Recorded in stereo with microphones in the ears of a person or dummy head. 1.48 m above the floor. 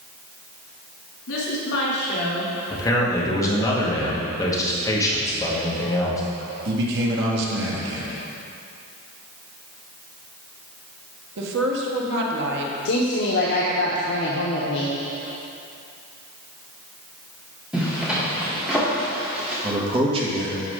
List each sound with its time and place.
1.3 s a woman speaking: 85° left, 2.5 m; by 2.6 s 45° left (ahead or behind), 2.5 m
2.7 s a man speaking: 20° left (ahead or behind), 1.8 m
6.7 s a man speaking: 60° right (ahead or behind), 2 m
11.4 s a woman speaking: 65° right (ahead or behind), 1.4 m
12.8 s a woman speaking: 65° left (ahead or behind), 1.0 m
17.7 s a zipper: 5° right (ahead or behind), 3 m
19.6 s a man speaking: 30° right (ahead or behind), 1.7 m